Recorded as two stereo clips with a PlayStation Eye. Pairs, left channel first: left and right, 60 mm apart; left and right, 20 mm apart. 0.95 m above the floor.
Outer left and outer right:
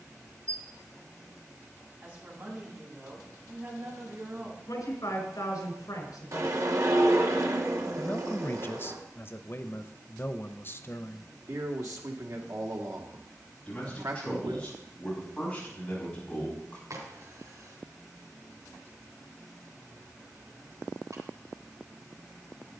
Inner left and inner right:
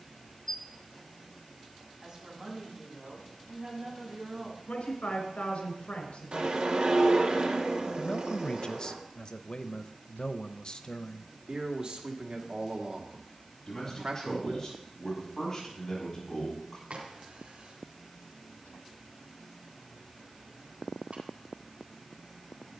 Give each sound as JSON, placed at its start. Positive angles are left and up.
{"t": 0.5, "sound": "a squeak", "side_deg": 20, "distance_m": 0.6}
{"t": 2.0, "sound": "a woman speaking", "side_deg": -35, "distance_m": 7.0}
{"t": 4.7, "sound": "a woman speaking", "side_deg": 80, "distance_m": 3.5}
{"t": 6.3, "sound": "a whoosh", "side_deg": -60, "distance_m": 1.4}
{"t": 8.0, "sound": "a man speaking", "side_deg": 35, "distance_m": 0.7}
{"t": 11.5, "sound": "a man speaking", "side_deg": -60, "distance_m": 1.8}
{"t": 13.7, "sound": "a man speaking", "side_deg": 20, "distance_m": 6.0}
{"t": 16.9, "sound": "a crack", "side_deg": -75, "distance_m": 3.0}